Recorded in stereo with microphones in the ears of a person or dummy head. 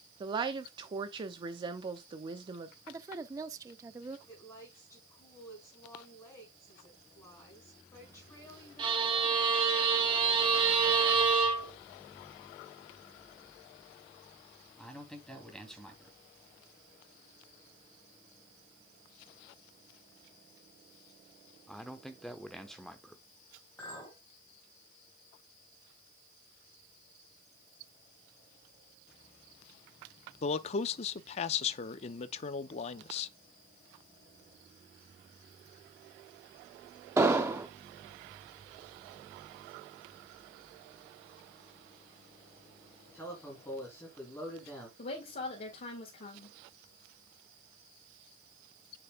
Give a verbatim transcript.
The light of torches resembles the wisdom of... At the foot of Mill Street are the roof... It likes to cool its long legs as it flies by trailing the... I don't think that would answer my group. I don't think that would answer my group. The Lycosa surpasses her in maternal blindness. The telephone pole is simply loaded down. The Whigs saw that their time was come.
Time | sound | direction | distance
0.2 | a woman speaking | 25° right (ahead or behind) | 1.0 m
2.9 | a woman speaking | 20° right (ahead or behind) | 0.6 m
4.3 | a woman speaking | 20° left (ahead or behind) | 5.5 m
8.8 | a violin | 25° right (ahead or behind) | 1.2 m
14.8 | a man speaking | 5° left (ahead or behind) | 2.5 m
21.7 | a man speaking | centre (ahead or behind) | 1.0 m
23.8 | a clink | 15° left (ahead or behind) | 4.5 m
30.4 | a man speaking | 40° left (ahead or behind) | 0.6 m
37.2 | an explosion | 10° right (ahead or behind) | 0.7 m
43.1 | a man speaking | 15° left (ahead or behind) | 3 m
45.0 | a woman speaking | 55° left (ahead or behind) | 1.8 m